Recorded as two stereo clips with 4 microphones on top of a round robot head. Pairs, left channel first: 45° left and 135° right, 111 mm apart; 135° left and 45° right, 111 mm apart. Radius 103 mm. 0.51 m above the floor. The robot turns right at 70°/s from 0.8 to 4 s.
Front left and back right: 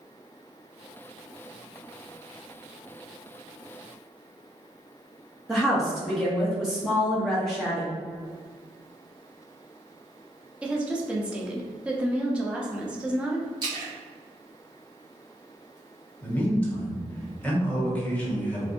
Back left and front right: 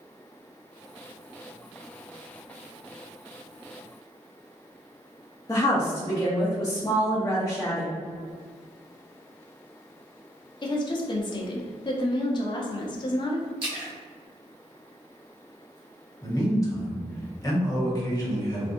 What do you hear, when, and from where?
5.5 s a woman speaking: 135° left, 1.0 m
10.6 s a woman speaking: 150° left, 0.8 m
13.6 s a splash: 90° right, 1.5 m
16.2 s a man speaking: 115° left, 1.3 m